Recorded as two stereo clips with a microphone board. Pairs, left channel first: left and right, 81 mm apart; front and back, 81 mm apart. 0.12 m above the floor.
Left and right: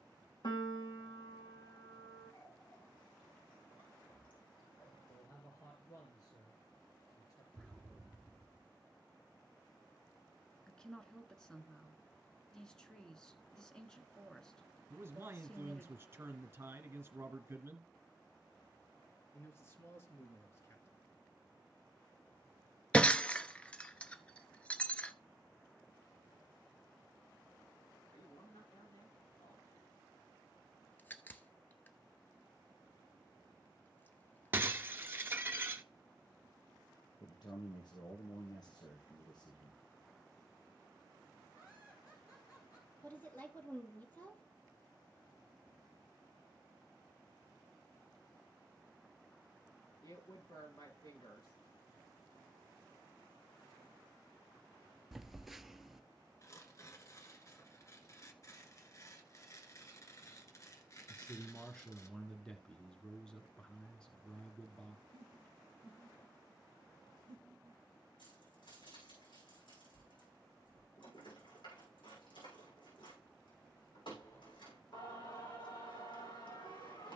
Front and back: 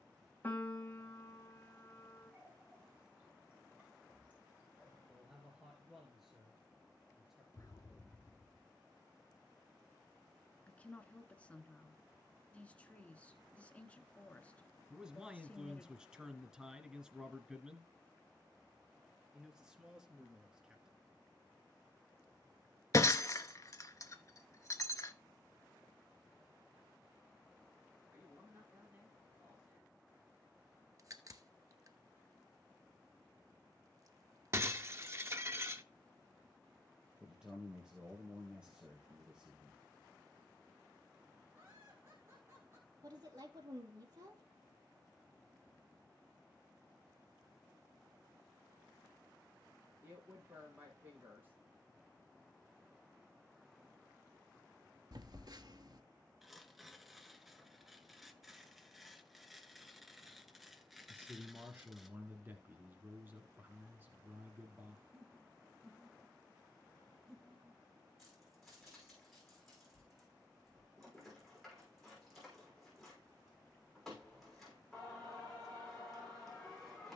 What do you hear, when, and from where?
0.4 s a piano: 70° left, 2 m
2.3 s a running tap: 105° left, 5.5 m
5.1 s a man speaking: 95° left, 2.5 m
7.5 s an explosion: 20° left, 1.8 m
10.7 s a woman speaking: 25° left, 1.1 m
14.9 s a man speaking: 110° right, 1.4 m
19.3 s a man speaking: 110° left, 2.0 m
22.9 s breaking glass: 20° left, 0.8 m
28.1 s a man speaking: 115° left, 8 m
31.0 s a crack: 150° left, 0.9 m
34.5 s breaking glass: 140° right, 0.8 m
37.2 s a man speaking: 105° left, 2.5 m
41.5 s laughter: 125° left, 3 m
43.0 s a woman speaking: 155° left, 3 m
50.0 s a woman speaking: 115° left, 6.5 m
55.1 s a phone buzzing: 175° right, 0.8 m
56.4 s tearing paper: 95° left, 1.3 m
61.1 s a man speaking: 160° left, 1.9 m
65.1 s laughter: 100° left, 5 m
68.2 s keys jangling: 90° left, 6 m
74.9 s singing: 90° left, 6 m